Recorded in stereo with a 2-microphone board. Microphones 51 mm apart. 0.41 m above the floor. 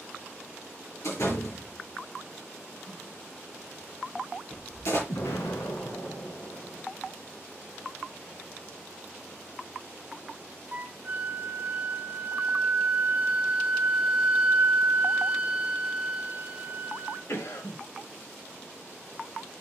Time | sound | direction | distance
1.0 | a door slam | 70° left (ahead or behind) | 5.5 m
5.1 | an explosion | 70° left (ahead or behind) | 3 m
10.7 | a flute | 25° right (ahead or behind) | 1.4 m
17.3 | a cough | 60° left (ahead or behind) | 2 m